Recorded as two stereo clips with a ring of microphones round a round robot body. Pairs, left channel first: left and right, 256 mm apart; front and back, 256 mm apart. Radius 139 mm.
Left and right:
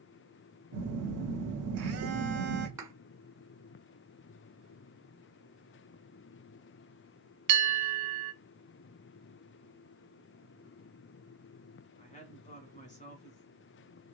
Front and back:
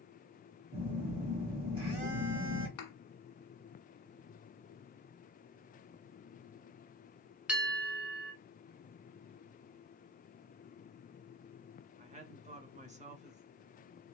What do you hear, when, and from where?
0.7 s a phone buzzing: 110° right, 1.7 m
2.8 s a thud: 10° right, 1.5 m
7.5 s a bell: 95° right, 0.7 m
12.0 s a woman speaking: 135° left, 1.1 m